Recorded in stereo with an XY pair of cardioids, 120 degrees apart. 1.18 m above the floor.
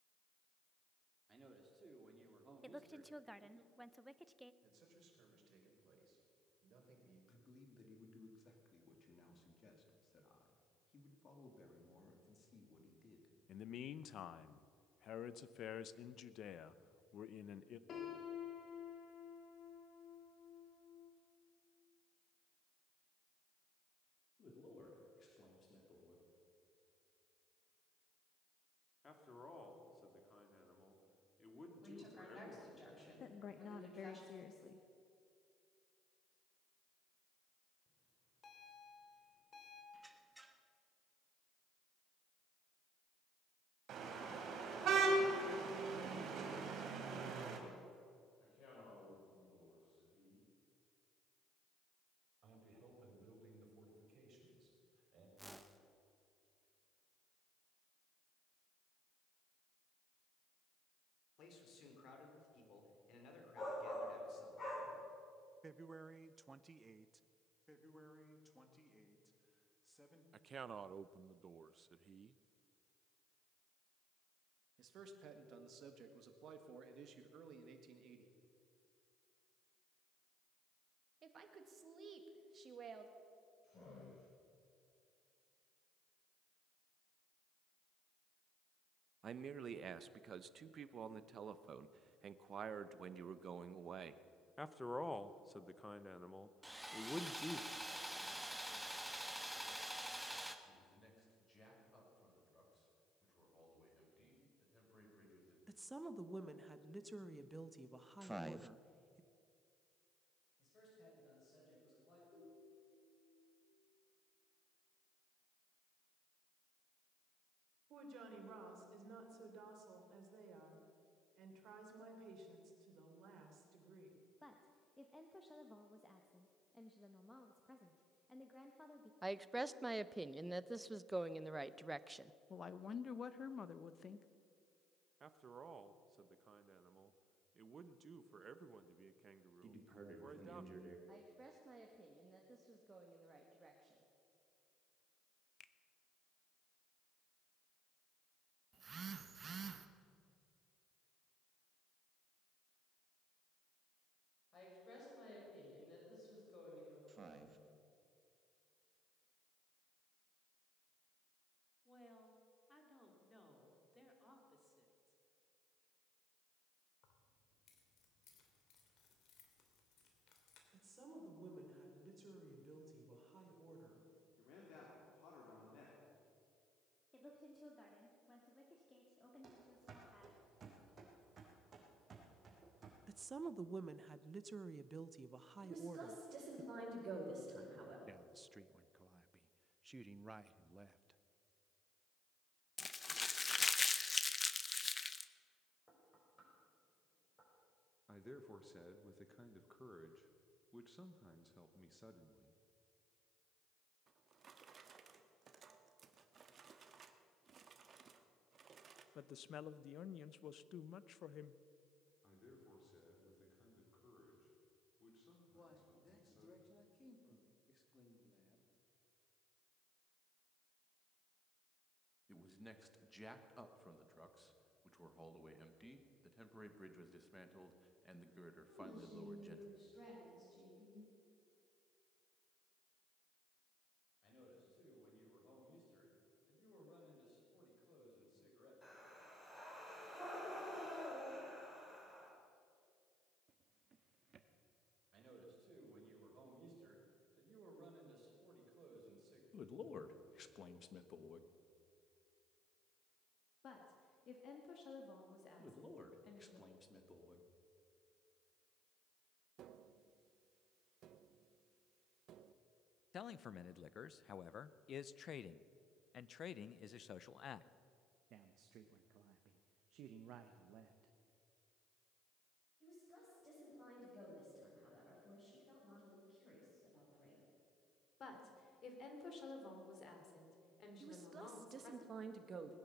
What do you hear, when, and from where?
1.3 s a man speaking: 25° right, 3 m
2.6 s a woman speaking: 5° right, 0.6 m
4.6 s a man speaking: 55° right, 4 m
7.3 s a man speaking: 40° left, 3 m
13.5 s a man speaking: 55° left, 0.7 m
17.9 s a piano: 50° left, 3 m
24.4 s a man speaking: 40° left, 3 m
29.0 s a man speaking: 25° left, 3 m
31.8 s a woman speaking: 15° left, 8 m
33.2 s a woman speaking: 50° left, 1.0 m
37.9 s a bell: 35° left, 3 m
39.9 s a squeak: 10° right, 1.2 m
43.9 s a car horn: 60° right, 2.5 m
48.4 s a man speaking: 65° left, 4.5 m
52.4 s a man speaking: 55° right, 5.5 m
55.4 s a whoosh: 10° right, 1.0 m
61.4 s a man speaking: 60° left, 4 m
63.6 s a shout: 25° left, 5.5 m
65.6 s a man speaking: 25° right, 0.7 m
67.7 s a man speaking: straight ahead, 2 m
70.3 s a man speaking: 40° right, 0.5 m
74.8 s a man speaking: 60° right, 1.8 m
81.2 s a woman speaking: 45° right, 1.9 m
83.6 s a man speaking: 40° left, 6 m
89.2 s a man speaking: 45° right, 0.8 m
94.6 s a man speaking: 5° left, 0.8 m
96.6 s sawing: 5° right, 1.2 m
100.7 s a man speaking: 15° left, 6 m
105.7 s a woman speaking: 10° right, 1.0 m
108.2 s a man speaking: 5° right, 0.6 m
110.6 s a man speaking: 35° left, 8 m
112.3 s a ringtone: 25° left, 4 m
117.9 s a woman speaking: 60° right, 3.5 m
124.4 s a woman speaking: 5° left, 1.1 m
129.2 s a woman speaking: 10° right, 0.6 m
132.5 s a woman speaking: 35° left, 0.8 m
135.2 s a man speaking: 35° right, 0.9 m
139.6 s a man speaking: 35° right, 2.5 m
141.1 s a woman speaking: 25° right, 1.7 m
145.6 s a finger snap: 50° left, 0.7 m
148.7 s a phone buzzing: 35° right, 1.0 m
154.5 s a woman speaking: 35° left, 6.5 m
157.1 s a man speaking: 35° right, 1.5 m
161.8 s a woman speaking: 15° left, 3 m
167.0 s keys jangling: 65° left, 3 m
170.7 s a woman speaking: 30° right, 5 m
174.4 s a man speaking: 70° left, 3.5 m
177.1 s a woman speaking: 10° left, 2 m
179.4 s running footsteps: 35° right, 3.5 m
183.1 s a woman speaking: 30° right, 0.6 m
185.6 s a woman speaking: 55° right, 5.5 m
188.1 s a man speaking: 15° right, 0.6 m
192.8 s crumpling: 20° left, 0.7 m
195.9 s knocking: 5° left, 5.5 m
198.1 s a man speaking: straight ahead, 1.1 m
204.1 s a drawer: 45° right, 1.2 m
209.2 s a woman speaking: 55° left, 0.6 m
212.2 s a man speaking: 35° left, 4 m
215.5 s a man speaking: 25° left, 2.5 m
222.3 s a man speaking: 5° right, 1.5 m
228.7 s a woman speaking: 40° left, 7 m
234.2 s a man speaking: 50° left, 6 m
238.8 s breathing: 10° left, 4.5 m
243.5 s a drawer: 45° right, 1.1 m
245.1 s a man speaking: 50° right, 5 m
249.5 s a man speaking: 45° left, 1.3 m
253.6 s a woman speaking: 50° left, 1.8 m
255.6 s a man speaking: 15° left, 2 m
259.6 s tapping: 65° right, 0.7 m
263.1 s a man speaking: 50° left, 0.5 m
268.3 s a man speaking: 70° right, 0.9 m
272.8 s a woman speaking: 25° left, 6.5 m
278.2 s a woman speaking: 45° left, 3.5 m
281.0 s a woman speaking: 40° right, 1.7 m